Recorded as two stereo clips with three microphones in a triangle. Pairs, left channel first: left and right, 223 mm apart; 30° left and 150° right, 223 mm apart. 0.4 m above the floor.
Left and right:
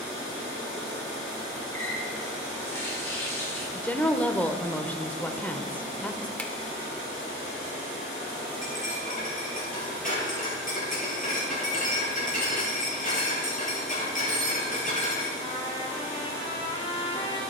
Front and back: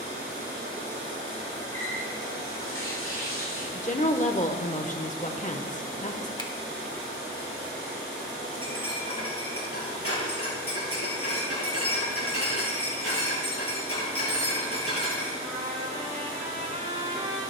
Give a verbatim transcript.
The general level of emotion is what counts. Nothing.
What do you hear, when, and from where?
1.7 s a running tap: 10° left, 5 m
3.8 s a woman speaking: 15° left, 0.9 m
6.4 s a finger snap: 20° left, 1.0 m
8.6 s cutlery clinking: 35° left, 5 m
15.4 s a trumpet: 160° left, 4 m